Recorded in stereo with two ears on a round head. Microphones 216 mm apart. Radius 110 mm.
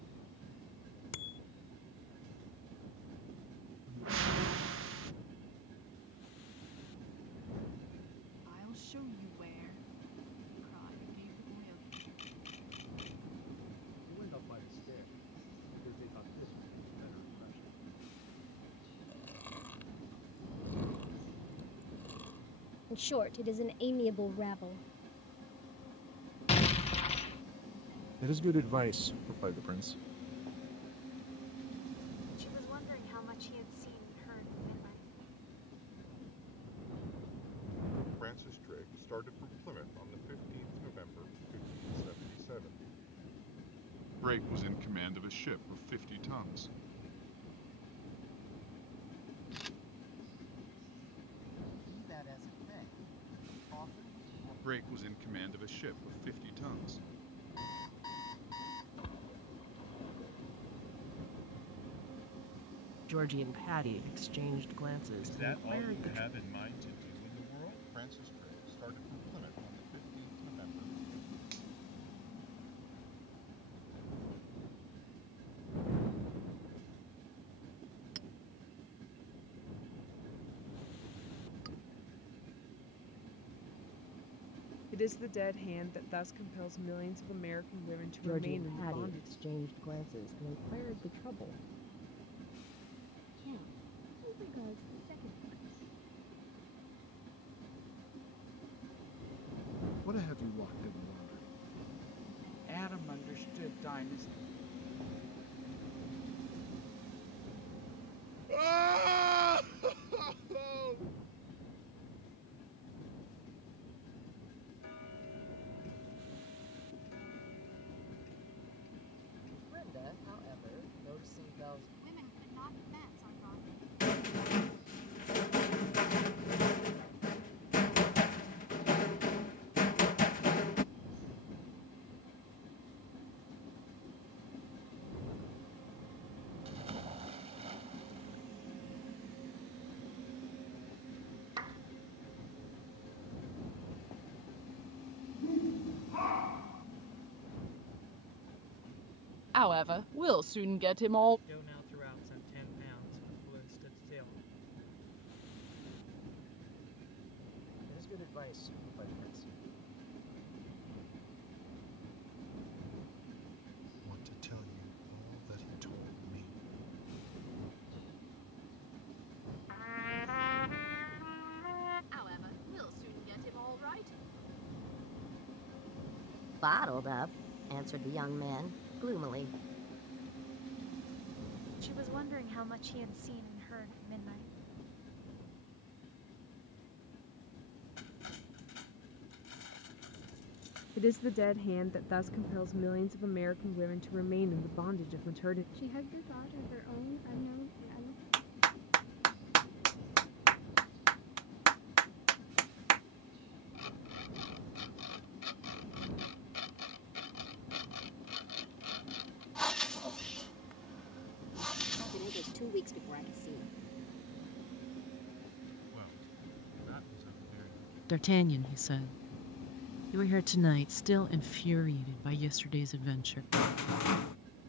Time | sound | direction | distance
1.1 | a bicycle bell | 75° left (ahead or behind) | ?
3.9 | a whoosh | 50° right (ahead or behind) | ?
8.4 | a woman speaking | 70° right (ahead or behind) | ?
11.9 | a camera shutter | 30° left (ahead or behind) | ?
14.1 | a man speaking | 80° left | ?
19.1 | chewing | 10° left (ahead or behind) | ?
22.9 | a woman speaking | 25° left (ahead or behind) | ?
26.5 | an explosion | 25° left (ahead or behind) | ?
28.2 | a man speaking | 20° right (ahead or behind) | ?
32.4 | a woman speaking | 70° left (ahead or behind) | ?
38.2 | a man speaking | 10° left (ahead or behind) | ?
44.2 | a man speaking | 85° right | ?
49.5 | a camera shutter | centre (ahead or behind) | ?
51.9 | a man speaking | 15° left (ahead or behind) | ?
54.6 | a man speaking | 55° right (ahead or behind) | ?
57.6 | an alarm clock | 15° left (ahead or behind) | ?
59.0 | a splash | 25° left (ahead or behind) | ?
63.1 | a woman speaking | 70° right (ahead or behind) | ?
65.2 | a man speaking | 45° left (ahead or behind) | ?
67.9 | a man speaking | 20° right (ahead or behind) | ?
71.5 | a finger snap | 35° right (ahead or behind) | ?
78.2 | a clink | 50° right (ahead or behind) | ?
84.9 | a woman speaking | 30° left (ahead or behind) | ?
88.2 | a woman speaking | 15° left (ahead or behind) | ?
93.5 | a woman speaking | 40° right (ahead or behind) | ?
100.0 | a man speaking | 65° left (ahead or behind) | ?
102.7 | a woman speaking | 10° left (ahead or behind) | ?
108.5 | crying | 35° right (ahead or behind) | ?
114.8 | ticking | 75° left (ahead or behind) | ?
119.7 | a woman speaking | 20° right (ahead or behind) | ?
122.0 | a woman speaking | 75° right (ahead or behind) | ?
124.0 | a rattle | 35° left (ahead or behind) | ?
136.7 | a splash | 25° right (ahead or behind) | ?
141.6 | a clap | 20° right (ahead or behind) | ?
145.4 | a shout | 65° left (ahead or behind) | ?
149.5 | a woman speaking | 20° right (ahead or behind) | ?
151.5 | a man speaking | 60° left (ahead or behind) | ?
157.9 | a man speaking | 20° left (ahead or behind) | ?
164.0 | a man speaking | 70° right (ahead or behind) | ?
169.7 | a trumpet | 55° left (ahead or behind) | ?
172.1 | a woman speaking | 50° right (ahead or behind) | ?
176.6 | a woman speaking | 15° right (ahead or behind) | ?
181.8 | a woman speaking | 55° right (ahead or behind) | ?
188.0 | cutlery clinking | 55° left (ahead or behind) | ?
191.0 | a woman speaking | 50° left (ahead or behind) | ?
195.7 | a woman speaking | 45° left (ahead or behind) | ?
198.3 | a clap | 65° right (ahead or behind) | ?
203.8 | an alarm clock | 65° left (ahead or behind) | ?
209.6 | breathing | 5° left (ahead or behind) | ?
212.1 | a woman speaking | 35° left (ahead or behind) | ?
215.9 | a man speaking | 70° right (ahead or behind) | ?
218.1 | a woman speaking | 50° left (ahead or behind) | ?
223.5 | a rattle | 85° left | ?